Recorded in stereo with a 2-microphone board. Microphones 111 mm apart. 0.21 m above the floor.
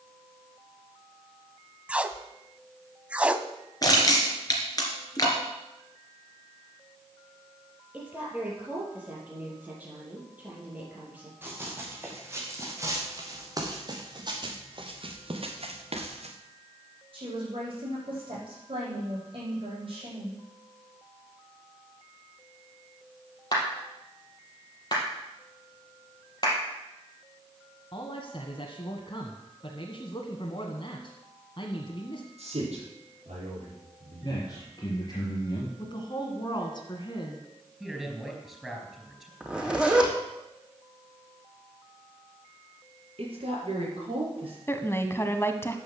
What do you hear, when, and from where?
1.9 s tape being pulled: 10° right (ahead or behind), 0.7 m
3.8 s crushing: 35° left (ahead or behind), 3 m
7.9 s a woman speaking: 15° right (ahead or behind), 5.5 m
11.4 s running footsteps: 20° right (ahead or behind), 5 m; by 16.4 s 75° right (ahead or behind), 2.5 m
17.1 s a woman speaking: 50° right (ahead or behind), 7.5 m
23.5 s a clap: 40° left (ahead or behind), 4 m
27.9 s a man speaking: 45° left (ahead or behind), 1.4 m
32.4 s a man speaking: 65° right (ahead or behind), 7 m
34.2 s a man speaking: 35° left (ahead or behind), 3.5 m
35.8 s a woman speaking: 40° left (ahead or behind), 2.5 m
37.8 s a man speaking: 5° right (ahead or behind), 3.5 m
39.4 s a zipper: 10° right (ahead or behind), 2.5 m
43.2 s a woman speaking: 60° right (ahead or behind), 4.5 m
44.7 s a woman speaking: 20° left (ahead or behind), 1.3 m